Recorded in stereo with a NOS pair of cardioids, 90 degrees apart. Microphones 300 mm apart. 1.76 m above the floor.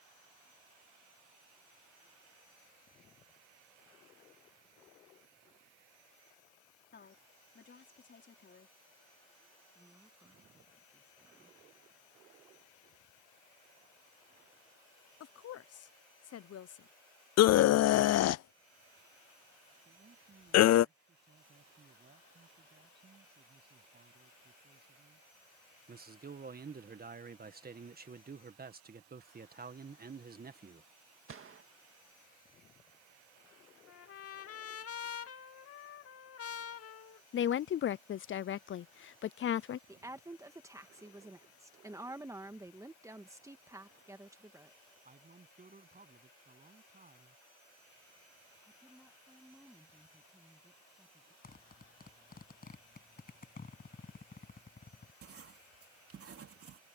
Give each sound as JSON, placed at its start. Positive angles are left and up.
{"t": 6.9, "sound": "a woman speaking", "azimuth_deg": 35}
{"t": 9.8, "sound": "a woman speaking", "azimuth_deg": -10}
{"t": 15.2, "sound": "a woman speaking", "azimuth_deg": 55}
{"t": 17.4, "sound": "a scream", "azimuth_deg": 55}
{"t": 19.9, "sound": "a man speaking", "azimuth_deg": -35}
{"t": 25.9, "sound": "a man speaking", "azimuth_deg": -30}
{"t": 31.3, "sound": "a gunshot", "azimuth_deg": -45}
{"t": 33.9, "sound": "a trumpet", "azimuth_deg": 50}
{"t": 37.3, "sound": "a woman speaking", "azimuth_deg": 40}
{"t": 39.9, "sound": "a woman speaking", "azimuth_deg": -10}
{"t": 45.0, "sound": "a man speaking", "azimuth_deg": -25}
{"t": 48.6, "sound": "a woman speaking", "azimuth_deg": 0}
{"t": 51.4, "sound": "a zipper", "azimuth_deg": 30}
{"t": 55.2, "sound": "writing", "azimuth_deg": -50}